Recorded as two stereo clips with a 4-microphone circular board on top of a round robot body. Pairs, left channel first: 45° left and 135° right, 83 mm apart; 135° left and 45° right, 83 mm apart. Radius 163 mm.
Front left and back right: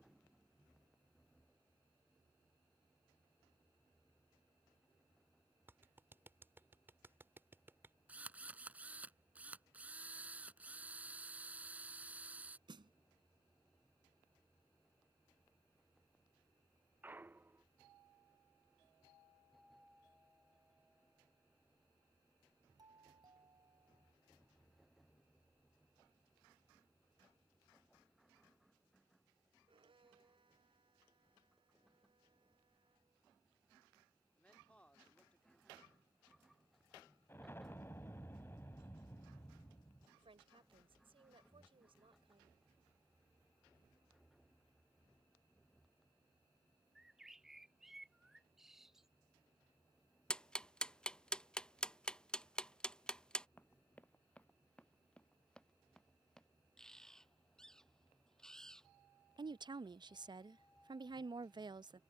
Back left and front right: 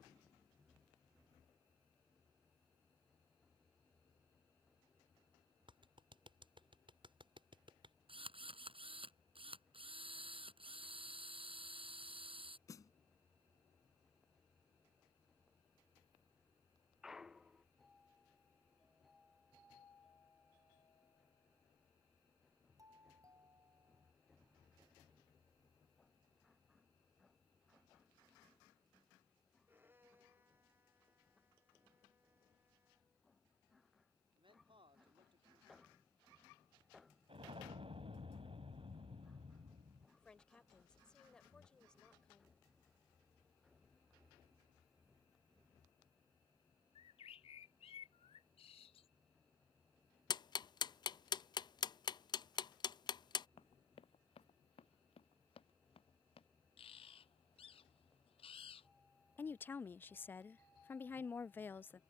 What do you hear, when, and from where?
5.7 s a clap: 70° right
8.1 s a drill: 60° right
12.7 s a snare drum: 170° right
17.0 s a clunk: 120° right
22.8 s a doorbell: 95° right
29.7 s a violin: 115° right
34.4 s a man speaking: 30° right
37.3 s an explosion: 20° right
40.2 s a woman speaking: 145° right
41.5 s breathing: 120° left
47.0 s a bird: 140° left
50.3 s ticking: 125° left
53.6 s running footsteps: 115° left; by 56.5 s 130° left
56.8 s a bird: 130° left
59.4 s a woman speaking: 160° right